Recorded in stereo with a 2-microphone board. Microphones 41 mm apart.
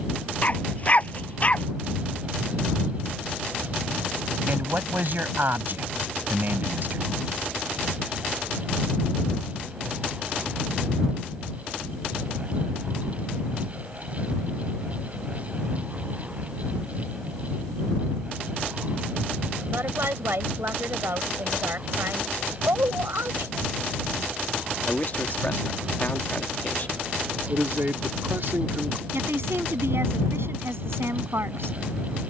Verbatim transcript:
And what was your object? Demanded Mister Moose. Butterfly's wife fluttered about in the dark, crying, "Oh, I... I wish to express my profound gratification. It is a depressing conclusion. Yet they seem to be as efficient as the Sam Clarks.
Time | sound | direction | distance
0.4 | a dog barking | 35° left (ahead or behind) | ?
4.5 | a man speaking | 55° right (ahead or behind) | ?
19.7 | a woman speaking | 75° right (ahead or behind) | ?
24.9 | a man speaking | 45° left (ahead or behind) | ?
27.5 | a man speaking | 55° right (ahead or behind) | ?
29.1 | a woman speaking | 80° right | ?